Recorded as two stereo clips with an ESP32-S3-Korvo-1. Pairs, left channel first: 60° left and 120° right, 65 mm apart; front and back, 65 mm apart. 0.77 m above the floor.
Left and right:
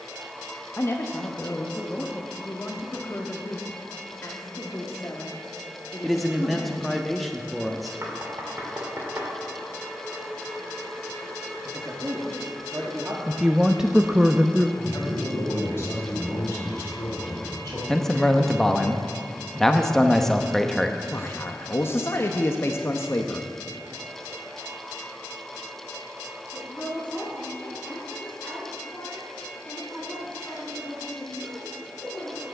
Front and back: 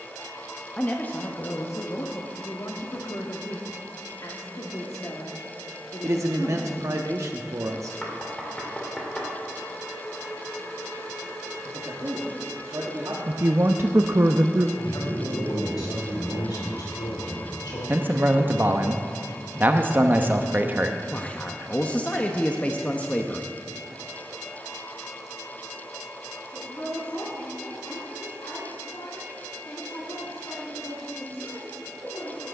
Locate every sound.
0.8 s a woman speaking: 60° left, 0.9 m; by 2.2 s straight ahead, 1.1 m
2.3 s a woman speaking: 15° left, 1.4 m
6.0 s a man speaking: 150° left, 0.9 m
8.0 s knocking: 75° right, 2.5 m
11.7 s a man speaking: 165° right, 1.8 m
13.3 s a woman speaking: 160° left, 0.5 m
14.8 s a man speaking: 10° left, 4.5 m
17.9 s a man speaking: 140° left, 0.8 m
21.1 s a man speaking: 55° left, 0.7 m
26.5 s a woman speaking: 10° right, 5.5 m